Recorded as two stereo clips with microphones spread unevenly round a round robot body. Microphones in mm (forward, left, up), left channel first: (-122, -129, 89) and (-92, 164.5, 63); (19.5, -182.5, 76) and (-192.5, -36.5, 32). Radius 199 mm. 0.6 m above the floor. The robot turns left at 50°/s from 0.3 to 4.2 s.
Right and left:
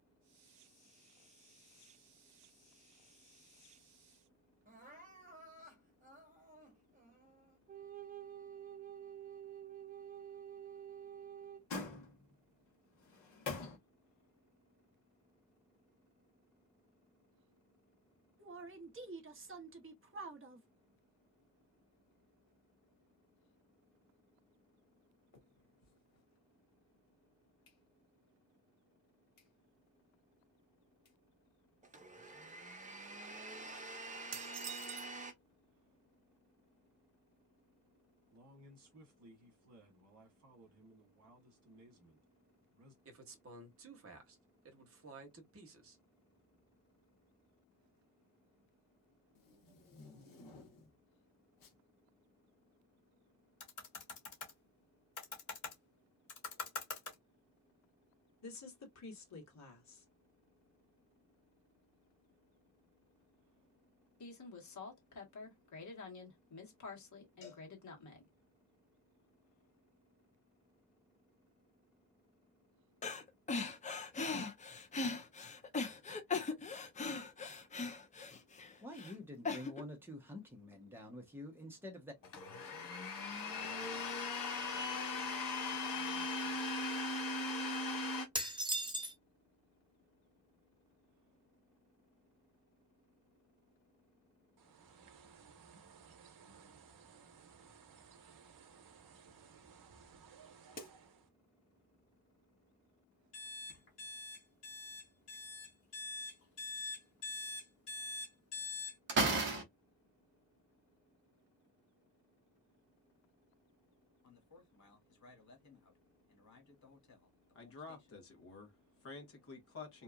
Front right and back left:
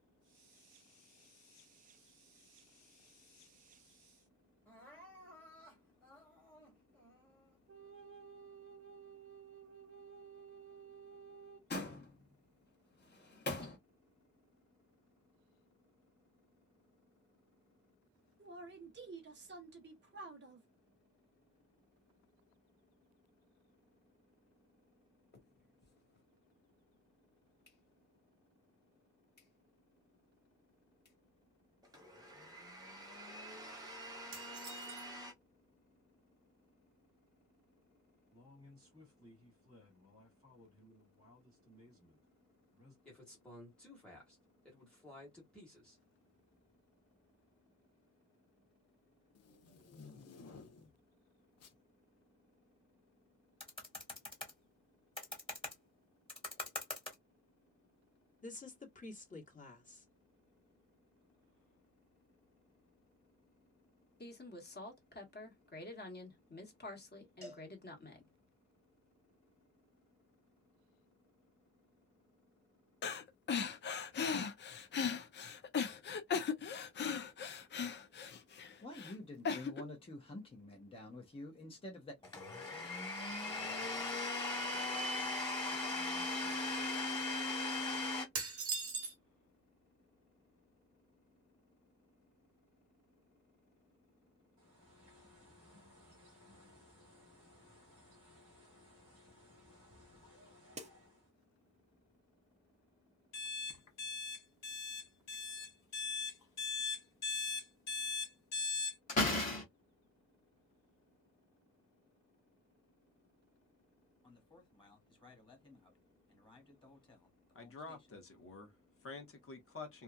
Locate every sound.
4.7 s crying: 60° left, 1.2 m
7.7 s a flute: 145° left, 0.5 m
11.7 s a door slam: 90° right, 1.3 m
18.4 s a man speaking: 120° left, 1.0 m
25.3 s a finger snap: 90° right, 1.6 m
31.8 s a blender: 105° left, 0.8 m
34.3 s dishes clattering: 110° left, 0.6 m
38.3 s a man speaking: 75° left, 1.1 m
43.0 s a man speaking: 60° left, 1.0 m
49.4 s tape being pulled: 65° right, 0.8 m
53.6 s typing on a keyboard: 110° right, 1.8 m
58.4 s a woman speaking: 95° right, 1.6 m
64.2 s a woman speaking: 90° right, 1.5 m
67.4 s a cowbell: 110° right, 1.8 m
73.0 s breathing: 45° right, 0.6 m
78.8 s a man speaking: 25° left, 0.7 m
82.2 s a blender: 110° right, 1.8 m
88.3 s dishes clattering: 155° left, 1.1 m
94.6 s a bird: 100° left, 0.6 m
100.8 s a snare drum: 145° right, 0.6 m
103.3 s an alarm clock: 40° right, 1.5 m
109.1 s a door slam: 35° left, 0.6 m
114.2 s a man speaking: 110° right, 1.9 m
117.5 s a man speaking: 65° right, 1.1 m